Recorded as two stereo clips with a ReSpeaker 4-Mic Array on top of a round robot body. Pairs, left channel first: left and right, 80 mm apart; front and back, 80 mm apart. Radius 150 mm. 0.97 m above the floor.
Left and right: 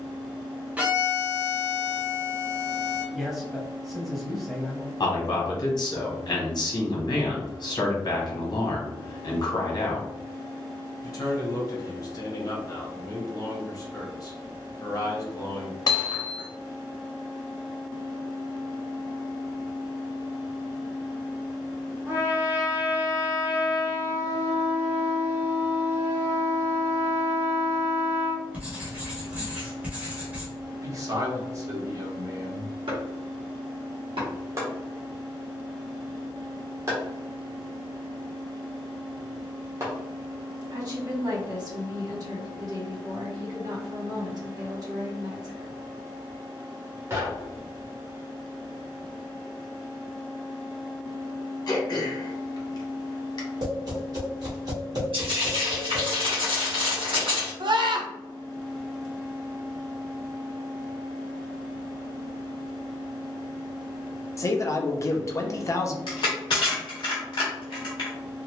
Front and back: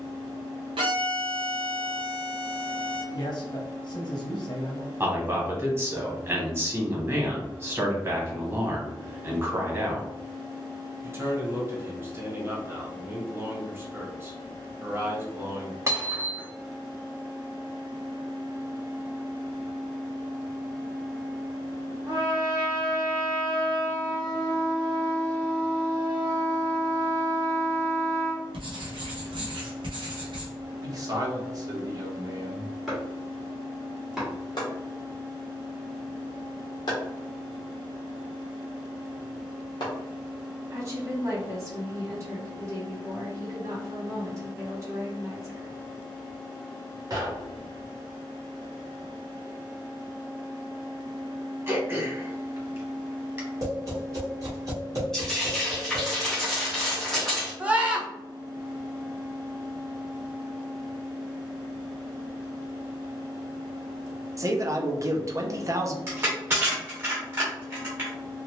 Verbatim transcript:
Ali Baba did so, and seeing a man, started back in alarm and cried out. She turned and looked at him, standing up now, the wind blowing her skirts, her eyes glowing. "Be silent," said the young man. Had she been like this when he had turned the day before, he could not for a moment have failed to recognize her. Say that I will give twenty thousand.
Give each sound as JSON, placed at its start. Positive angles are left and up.
{"t": 0.8, "sound": "a violin", "azimuth_deg": -165, "distance_m": 0.5}
{"t": 3.1, "sound": "a man speaking", "azimuth_deg": 0, "distance_m": 1.1}
{"t": 5.0, "sound": "a man speaking", "azimuth_deg": 125, "distance_m": 1.3}
{"t": 11.0, "sound": "a man speaking", "azimuth_deg": 125, "distance_m": 1.4}
{"t": 15.9, "sound": "hammering", "azimuth_deg": 125, "distance_m": 1.3}
{"t": 22.1, "sound": "a trumpet", "azimuth_deg": -150, "distance_m": 1.1}
{"t": 28.5, "sound": "writing", "azimuth_deg": -160, "distance_m": 1.1}
{"t": 30.8, "sound": "a man speaking", "azimuth_deg": -140, "distance_m": 1.3}
{"t": 32.9, "sound": "chopping", "azimuth_deg": -95, "distance_m": 1.3}
{"t": 34.6, "sound": "chopping", "azimuth_deg": -35, "distance_m": 0.7}
{"t": 40.7, "sound": "a woman speaking", "azimuth_deg": -125, "distance_m": 1.6}
{"t": 47.1, "sound": "knocking", "azimuth_deg": -150, "distance_m": 1.3}
{"t": 51.7, "sound": "throat clearing", "azimuth_deg": 120, "distance_m": 1.4}
{"t": 53.6, "sound": "tapping", "azimuth_deg": -130, "distance_m": 1.4}
{"t": 55.1, "sound": "frying", "azimuth_deg": -85, "distance_m": 0.8}
{"t": 57.6, "sound": "a scream", "azimuth_deg": -105, "distance_m": 0.8}
{"t": 64.4, "sound": "a man speaking", "azimuth_deg": 135, "distance_m": 0.7}
{"t": 66.1, "sound": "crushing", "azimuth_deg": 120, "distance_m": 1.0}